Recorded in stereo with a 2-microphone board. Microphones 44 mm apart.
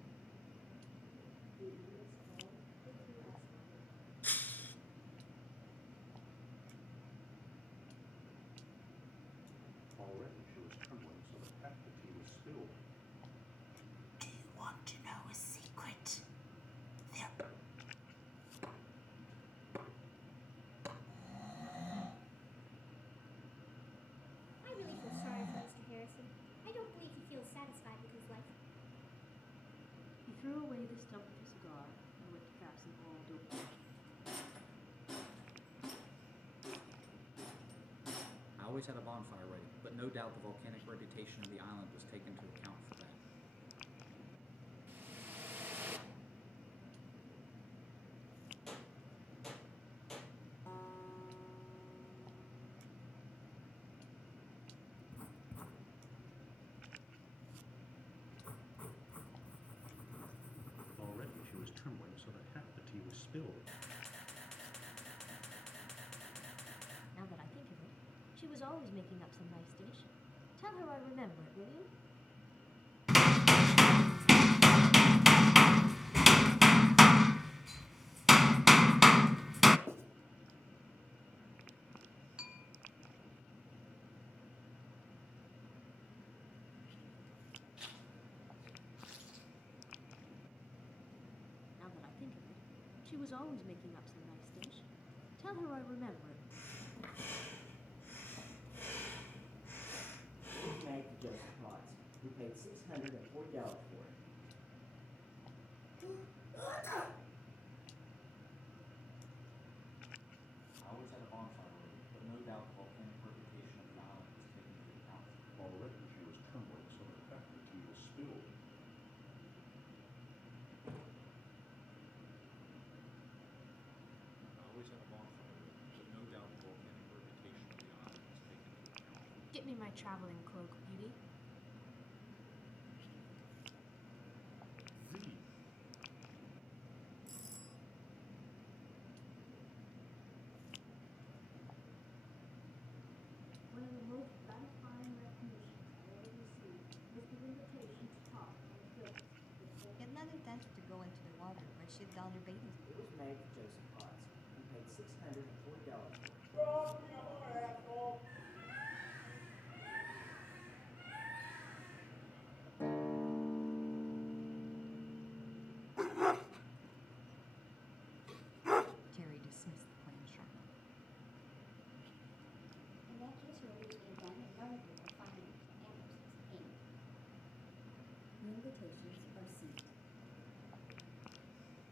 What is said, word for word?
Already she was trembling so that half the tea was spilled. Do you want to know a secret? There. I really feel sorry for Mister Harrison. I don't believe he feels satisfied with his life. He threw away the stump of his cigar and went to fasten all doors. I always had a bonfire ready, but no doubt the volcanic reputation of the island was taken into account for that. Already she was trembling so that half the tea was spilled. Now that I think of it, she was always making up some nice dish. Tell her I remember it, will you? Now that I think of it, she was always making up some nice dish. Tell her I remember it. Joseph Potts, who paid six hundred forty dollars for it. I always had a bonfire ready, but no doubt the volcanic reputation of the island was taken into account. Already she was trembling so that half the tea was spilled. I always had a bonfire ready, but no doubt the volcanic reputation of the island was taken into account. Get me my traveling cloak, Beauty. One of the most gratifying recognitions I ever received was the invitation to talk on the films. He had not intended to go into the water, but she had down her bathing suit. It was made for Joseph Potts, who paid six hundred forty dollars for it. Drop your asshole! Terry dismissed the plan sharply. In that case, you'll be again and none of you will find Anderson's king. The invitations are sealed.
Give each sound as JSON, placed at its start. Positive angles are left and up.
{"t": 1.6, "sound": "a woman speaking", "side_deg": -25, "distance_m": 4.5}
{"t": 4.2, "sound": "breaking glass", "side_deg": 45, "distance_m": 0.7}
{"t": 10.0, "sound": "a man speaking", "side_deg": -35, "distance_m": 8.0}
{"t": 14.2, "sound": "whispering", "side_deg": 5, "distance_m": 1.2}
{"t": 17.4, "sound": "chopping", "side_deg": -65, "distance_m": 3.0}
{"t": 21.1, "sound": "snoring", "side_deg": 25, "distance_m": 6.0}
{"t": 24.6, "sound": "a woman speaking", "side_deg": 40, "distance_m": 3.0}
{"t": 30.3, "sound": "a woman speaking", "side_deg": 25, "distance_m": 1.6}
{"t": 33.5, "sound": "a rattle", "side_deg": 10, "distance_m": 6.0}
{"t": 38.6, "sound": "a man speaking", "side_deg": -55, "distance_m": 1.8}
{"t": 44.9, "sound": "a whoosh", "side_deg": -55, "distance_m": 2.0}
{"t": 48.7, "sound": "a gunshot", "side_deg": 10, "distance_m": 4.0}
{"t": 50.7, "sound": "a guitar", "side_deg": 60, "distance_m": 1.4}
{"t": 55.0, "sound": "writing", "side_deg": 25, "distance_m": 1.9}
{"t": 61.0, "sound": "a man speaking", "side_deg": 25, "distance_m": 1.9}
{"t": 63.7, "sound": "a camera shutter", "side_deg": 10, "distance_m": 3.5}
{"t": 67.2, "sound": "a woman speaking", "side_deg": 20, "distance_m": 1.2}
{"t": 73.1, "sound": "hammering", "side_deg": -5, "distance_m": 0.6}
{"t": 79.9, "sound": "writing", "side_deg": -55, "distance_m": 4.5}
{"t": 82.4, "sound": "a bell", "side_deg": -20, "distance_m": 1.8}
{"t": 87.8, "sound": "a zipper", "side_deg": -15, "distance_m": 7.5}
{"t": 91.8, "sound": "a woman speaking", "side_deg": 15, "distance_m": 1.2}
{"t": 96.5, "sound": "breathing", "side_deg": 40, "distance_m": 3.5}
{"t": 100.5, "sound": "a man speaking", "side_deg": -30, "distance_m": 3.5}
{"t": 106.0, "sound": "a sneeze", "side_deg": 65, "distance_m": 5.5}
{"t": 110.8, "sound": "a man speaking", "side_deg": 60, "distance_m": 5.5}
{"t": 115.6, "sound": "a man speaking", "side_deg": 40, "distance_m": 5.0}
{"t": 120.8, "sound": "a thud", "side_deg": -60, "distance_m": 3.0}
{"t": 124.6, "sound": "a man speaking", "side_deg": -30, "distance_m": 2.0}
{"t": 129.5, "sound": "a woman speaking", "side_deg": 5, "distance_m": 1.0}
{"t": 134.9, "sound": "a man speaking", "side_deg": -35, "distance_m": 1.5}
{"t": 137.3, "sound": "a doorbell", "side_deg": -5, "distance_m": 2.0}
{"t": 143.7, "sound": "a woman speaking", "side_deg": -50, "distance_m": 8.5}
{"t": 150.0, "sound": "a woman speaking", "side_deg": 15, "distance_m": 1.0}
{"t": 152.8, "sound": "a man speaking", "side_deg": 5, "distance_m": 8.0}
{"t": 156.5, "sound": "a shout", "side_deg": 15, "distance_m": 3.0}
{"t": 158.3, "sound": "a bird", "side_deg": -50, "distance_m": 4.0}
{"t": 162.8, "sound": "a guitar", "side_deg": 45, "distance_m": 4.0}
{"t": 166.0, "sound": "a dog barking", "side_deg": -10, "distance_m": 0.5}
{"t": 169.1, "sound": "a woman speaking", "side_deg": 20, "distance_m": 1.0}
{"t": 173.1, "sound": "a woman speaking", "side_deg": -15, "distance_m": 6.0}
{"t": 178.4, "sound": "a woman speaking", "side_deg": 45, "distance_m": 4.0}